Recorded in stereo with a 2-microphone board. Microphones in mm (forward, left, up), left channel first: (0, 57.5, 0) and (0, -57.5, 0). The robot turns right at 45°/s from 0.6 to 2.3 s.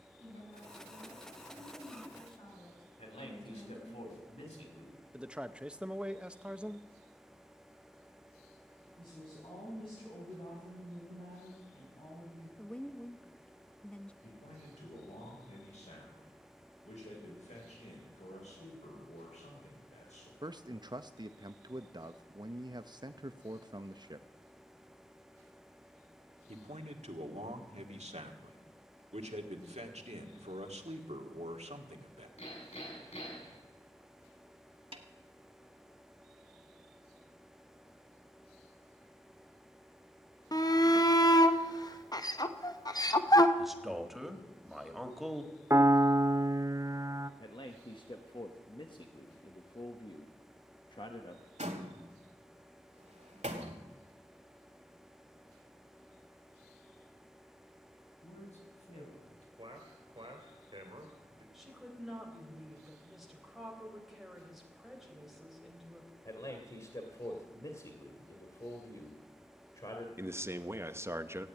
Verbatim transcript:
At length he stepped forth convincingly. Did the tribe chase them away? Asked Tarzan. This was all Mister Oberon knew about, and all the wing wing. And then he pointed to a long, heavy sound, which they could fetch in for a sleeper or something of that sort. First entrust the attempt to a dove when ye have sent her forth from the ship. He pointed to a long, heavy sound, which had been fetched in for a sleeper or something of that. His daughter, my uncle. At length he stepped forth convincingly into full view, trotted up. Clap, clap, hammer. She could not believe that Mister Cropper would carry his prejudices into it. At length he stepped forth convincingly into full view, trotted. In the same way, I, Sergeant.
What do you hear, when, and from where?
0.2 s a woman speaking: 60° left, 8 m; by 4.0 s 140° left, 8 m
3.0 s a man speaking: 70° left (ahead or behind), 5 m
5.1 s a man speaking: 10° right (ahead or behind), 0.6 m
9.0 s a woman speaking: 45° left (ahead or behind), 5 m
12.6 s a woman speaking: 10° left (ahead or behind), 0.7 m
14.2 s a man speaking: 80° left, 4.5 m
20.4 s a man speaking: 40° right (ahead or behind), 0.5 m
26.5 s a man speaking: 70° right (ahead or behind), 1.8 m
32.4 s hammering: 65° left (ahead or behind), 7 m
34.9 s a snare drum: 55° right (ahead or behind), 1.3 m
40.5 s a shout: 35° left (ahead or behind), 0.9 m
43.6 s a man speaking: centre (ahead or behind), 1.5 m
45.7 s a piano: 25° right (ahead or behind), 0.6 m
47.4 s a man speaking: 45° left (ahead or behind), 1.1 m
51.6 s a door slam: 80° right, 1.9 m
58.2 s a man speaking: 70° left (ahead or behind), 5.5 m
59.6 s a man speaking: 45° right (ahead or behind), 3 m
61.5 s a woman speaking: centre (ahead or behind), 3.5 m
66.2 s a man speaking: 40° left (ahead or behind), 2 m
70.2 s a man speaking: 25° right (ahead or behind), 0.8 m